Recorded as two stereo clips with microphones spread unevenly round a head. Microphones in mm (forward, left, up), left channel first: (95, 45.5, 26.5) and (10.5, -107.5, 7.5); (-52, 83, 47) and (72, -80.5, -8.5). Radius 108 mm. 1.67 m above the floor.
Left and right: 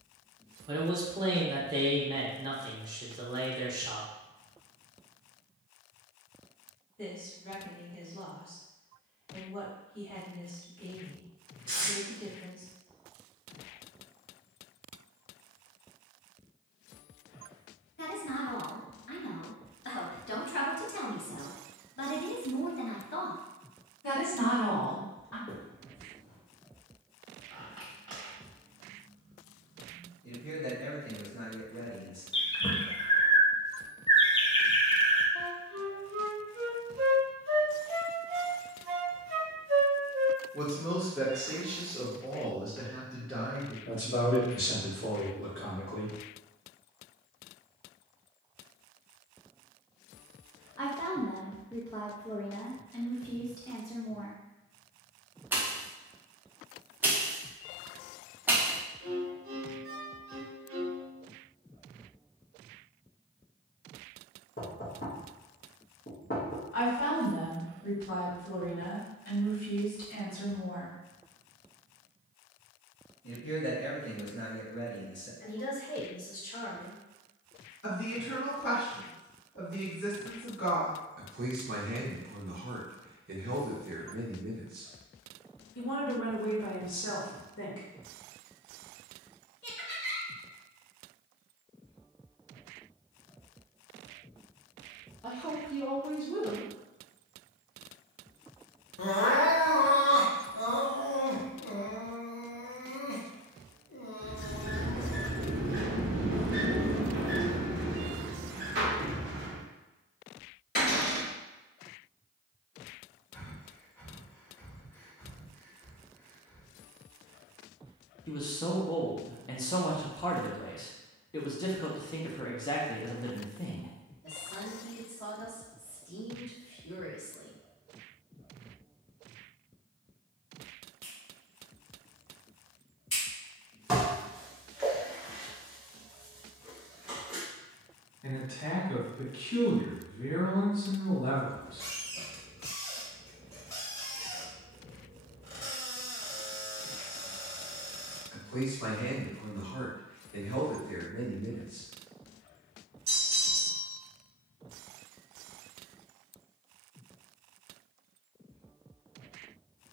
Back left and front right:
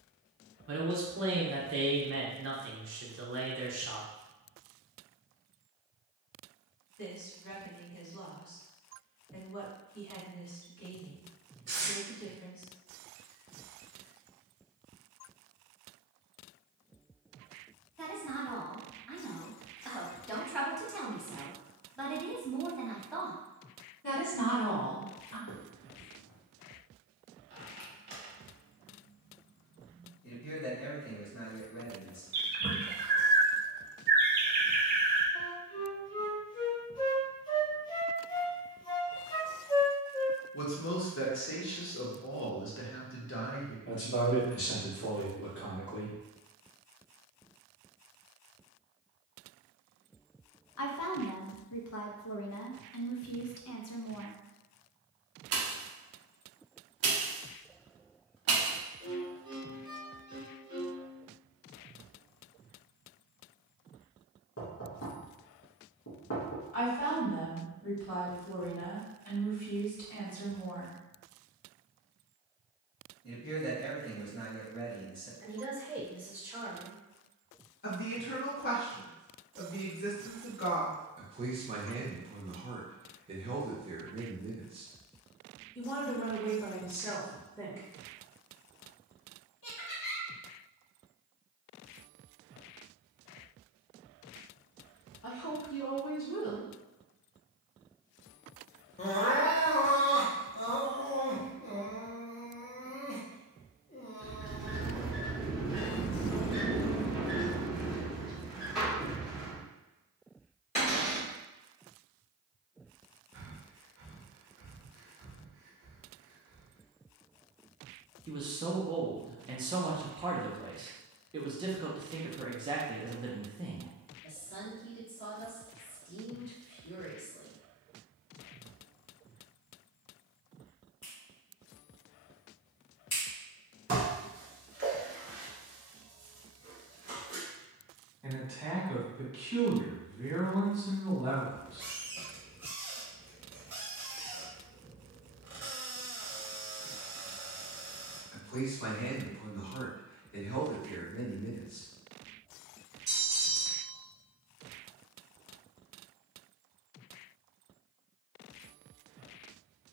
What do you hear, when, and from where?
0.7 s a man speaking: 55° right, 0.7 m
7.0 s a woman speaking: 125° left, 1.3 m
11.7 s tape being pulled: 95° right, 1.3 m
18.0 s a woman speaking: 40° left, 1.0 m
24.0 s a woman speaking: 75° left, 1.5 m
25.5 s a finger snap: 130° left, 0.6 m
27.5 s a squeak: 95° right, 1.5 m
30.2 s a man speaking: 120° left, 1.9 m
32.3 s a bird: 5° right, 0.7 m
35.4 s a flute: 160° right, 0.6 m
40.5 s a man speaking: 150° left, 0.8 m
43.9 s a man speaking: 85° left, 1.2 m
50.8 s a woman speaking: 135° left, 0.5 m
55.5 s a pop: 35° right, 0.6 m
59.0 s a violin: 125° right, 0.7 m
64.6 s knocking: 115° left, 0.9 m
66.7 s a woman speaking: 75° left, 1.9 m
73.2 s a man speaking: 60° left, 1.4 m
75.4 s a woman speaking: 35° left, 0.9 m
77.8 s a woman speaking: 95° left, 1.2 m
81.2 s a man speaking: 125° right, 0.7 m
85.8 s a woman speaking: 55° left, 0.9 m
89.6 s laughter: 105° left, 1.6 m
95.2 s a woman speaking: 145° left, 1.2 m
99.0 s crying: 70° left, 0.7 m
104.2 s a sliding door: 150° right, 0.8 m
110.8 s a cupboard door: 85° left, 1.9 m
113.3 s breathing: 20° right, 0.7 m
118.3 s a man speaking: 25° left, 0.6 m
124.2 s a woman speaking: 100° left, 1.4 m
131.0 s a clap: 125° left, 1.8 m
133.9 s dishes clattering: 25° right, 0.8 m
138.2 s a man speaking: 40° left, 1.1 m
141.5 s a squeak: 55° left, 0.7 m
148.3 s a man speaking: 90° left, 1.7 m
153.1 s a bell: 165° right, 1.0 m